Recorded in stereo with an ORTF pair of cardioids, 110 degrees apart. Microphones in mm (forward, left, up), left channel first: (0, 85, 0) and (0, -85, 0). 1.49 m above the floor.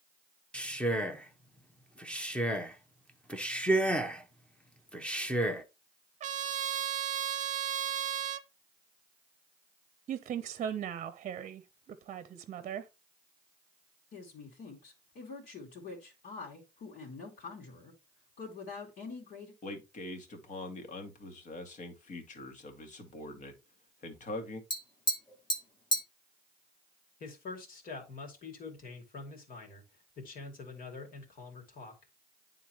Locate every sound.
0.5 s a man speaking: 5° left, 1.1 m
6.2 s a trumpet: 45° right, 0.7 m
10.1 s a woman speaking: 45° right, 0.7 m
14.1 s a woman speaking: 65° left, 3 m
19.6 s a man speaking: 45° left, 1.9 m
24.7 s tapping: 25° left, 1.4 m
27.2 s a man speaking: 55° left, 2.5 m